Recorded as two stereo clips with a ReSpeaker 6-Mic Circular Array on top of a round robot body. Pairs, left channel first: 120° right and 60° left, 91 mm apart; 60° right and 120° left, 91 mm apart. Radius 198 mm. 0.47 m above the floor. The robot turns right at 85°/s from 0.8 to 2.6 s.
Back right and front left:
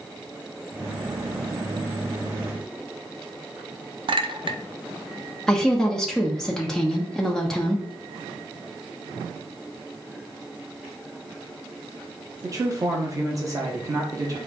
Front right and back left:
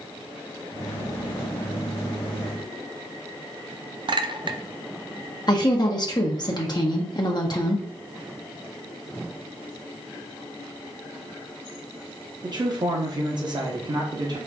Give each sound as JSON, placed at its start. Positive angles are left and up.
{"t": 4.1, "sound": "a clink", "azimuth_deg": 85, "distance_m": 0.6}
{"t": 5.5, "sound": "a woman speaking", "azimuth_deg": -40, "distance_m": 0.9}
{"t": 12.4, "sound": "a man speaking", "azimuth_deg": 100, "distance_m": 1.3}